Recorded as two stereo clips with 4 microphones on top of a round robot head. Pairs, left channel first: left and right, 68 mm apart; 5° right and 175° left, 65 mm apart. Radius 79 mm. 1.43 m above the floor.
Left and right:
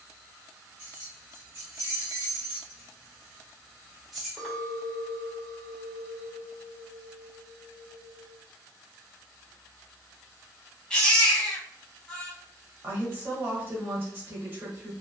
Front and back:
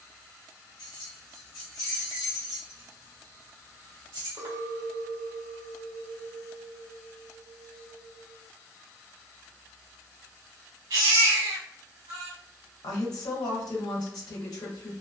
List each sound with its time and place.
0.8 s keys jangling: 30° right, 1.4 m; by 4.4 s 175° left, 0.8 m
4.4 s a clink: straight behind, 1.3 m
10.9 s a baby crying: 170° left, 1.7 m
12.8 s a woman speaking: 30° right, 1.2 m